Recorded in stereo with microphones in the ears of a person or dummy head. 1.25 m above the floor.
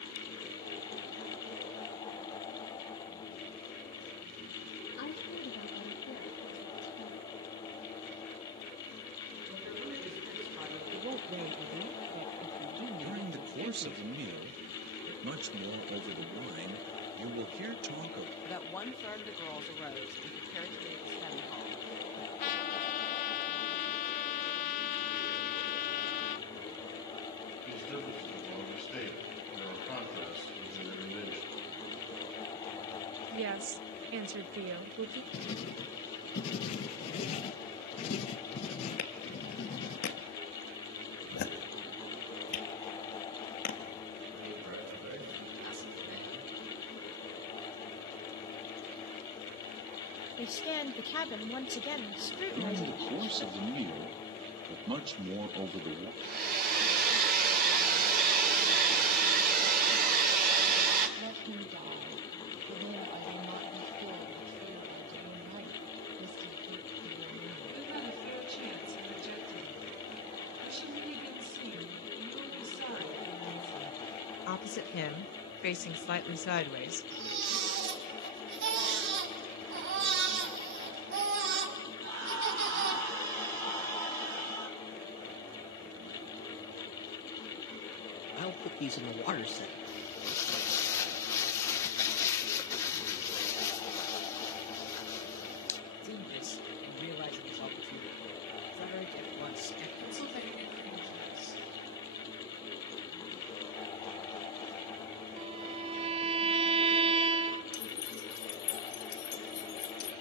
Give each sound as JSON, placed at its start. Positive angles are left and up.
{"t": 5.0, "sound": "a woman speaking", "side_deg": 65, "distance_m": 2.0}
{"t": 9.5, "sound": "a man speaking", "side_deg": -10, "distance_m": 9.0}
{"t": 10.9, "sound": "a woman speaking", "side_deg": -35, "distance_m": 0.6}
{"t": 13.0, "sound": "a man speaking", "side_deg": -55, "distance_m": 1.1}
{"t": 18.4, "sound": "a woman speaking", "side_deg": 10, "distance_m": 0.6}
{"t": 22.4, "sound": "a trumpet", "side_deg": 55, "distance_m": 0.9}
{"t": 27.6, "sound": "a man speaking", "side_deg": 10, "distance_m": 8.0}
{"t": 33.3, "sound": "a woman speaking", "side_deg": -65, "distance_m": 0.5}
{"t": 35.3, "sound": "writing", "side_deg": 35, "distance_m": 0.7}
{"t": 39.0, "sound": "a clap", "side_deg": 60, "distance_m": 1.8}
{"t": 44.3, "sound": "a man speaking", "side_deg": -70, "distance_m": 6.0}
{"t": 50.4, "sound": "a woman speaking", "side_deg": 20, "distance_m": 1.0}
{"t": 52.5, "sound": "a man speaking", "side_deg": -25, "distance_m": 1.8}
{"t": 56.2, "sound": "a hair dryer", "side_deg": -50, "distance_m": 3.5}
{"t": 61.2, "sound": "a woman speaking", "side_deg": -40, "distance_m": 1.5}
{"t": 67.7, "sound": "a woman speaking", "side_deg": -85, "distance_m": 7.0}
{"t": 74.5, "sound": "a woman speaking", "side_deg": 60, "distance_m": 0.6}
{"t": 77.1, "sound": "a baby crying", "side_deg": -65, "distance_m": 4.0}
{"t": 82.0, "sound": "a scream", "side_deg": -85, "distance_m": 3.0}
{"t": 88.4, "sound": "a man speaking", "side_deg": 40, "distance_m": 0.8}
{"t": 89.9, "sound": "crumpling", "side_deg": 15, "distance_m": 0.9}
{"t": 96.0, "sound": "a man speaking", "side_deg": 60, "distance_m": 1.7}
{"t": 100.0, "sound": "a woman speaking", "side_deg": 65, "distance_m": 5.5}
{"t": 105.4, "sound": "a violin", "side_deg": -35, "distance_m": 1.0}
{"t": 107.7, "sound": "keys jangling", "side_deg": 80, "distance_m": 1.9}